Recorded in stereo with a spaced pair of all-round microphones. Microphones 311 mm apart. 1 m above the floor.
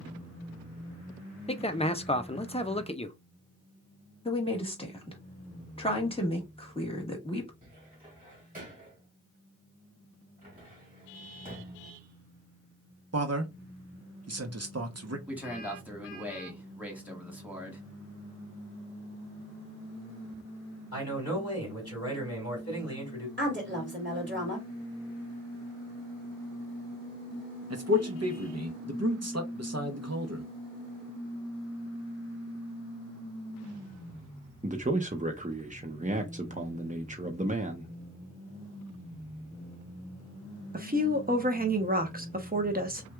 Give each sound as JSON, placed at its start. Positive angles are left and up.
{"t": 1.5, "sound": "a man speaking", "side_deg": 20, "distance_m": 0.6}
{"t": 4.2, "sound": "a woman speaking", "side_deg": 20, "distance_m": 1.4}
{"t": 7.6, "sound": "a cupboard door", "side_deg": -25, "distance_m": 2.5}
{"t": 13.1, "sound": "a man speaking", "side_deg": -55, "distance_m": 0.9}
{"t": 15.3, "sound": "a man speaking", "side_deg": -5, "distance_m": 1.5}
{"t": 20.9, "sound": "a man speaking", "side_deg": 50, "distance_m": 2.5}
{"t": 23.4, "sound": "a woman speaking", "side_deg": -35, "distance_m": 2.5}
{"t": 27.7, "sound": "a man speaking", "side_deg": -55, "distance_m": 0.9}
{"t": 34.6, "sound": "a man speaking", "side_deg": -25, "distance_m": 0.7}
{"t": 40.7, "sound": "a woman speaking", "side_deg": -30, "distance_m": 0.8}